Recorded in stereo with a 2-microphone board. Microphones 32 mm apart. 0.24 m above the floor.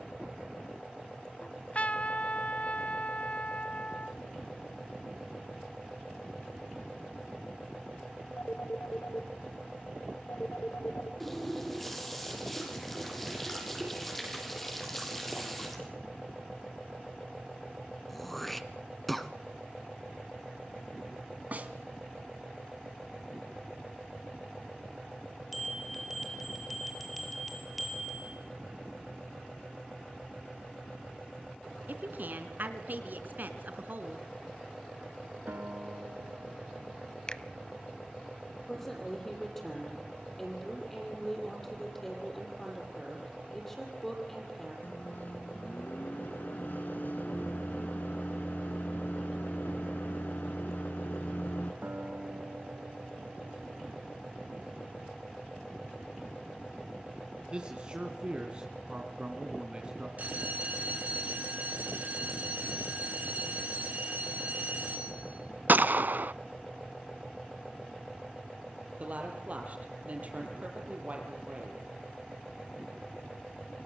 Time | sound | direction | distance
1.4 | a trumpet | 40° left (ahead or behind) | 1.0 m
8.4 | a phone ringing | 65° left (ahead or behind) | 1.6 m
11.2 | a running tap | 5° left (ahead or behind) | 5 m
18.1 | throat clearing | 5° left (ahead or behind) | 1.5 m
21.5 | a snare drum | 50° right (ahead or behind) | 2.5 m
25.5 | a bell | centre (ahead or behind) | 6 m
31.9 | a woman speaking | 60° right (ahead or behind) | 3 m
35.5 | a guitar | 85° right | 6.5 m
37.3 | a finger snap | 30° left (ahead or behind) | 1.0 m
38.7 | a woman speaking | 5° left (ahead or behind) | 6.5 m
44.8 | a microwave | 65° left (ahead or behind) | 2 m
51.8 | a guitar | 80° right | 4 m
57.5 | a man speaking | 30° right (ahead or behind) | 2 m
60.2 | a bell | 50° right (ahead or behind) | 3.5 m
65.7 | a gunshot | 65° right (ahead or behind) | 0.6 m
69.0 | a woman speaking | 40° right (ahead or behind) | 6 m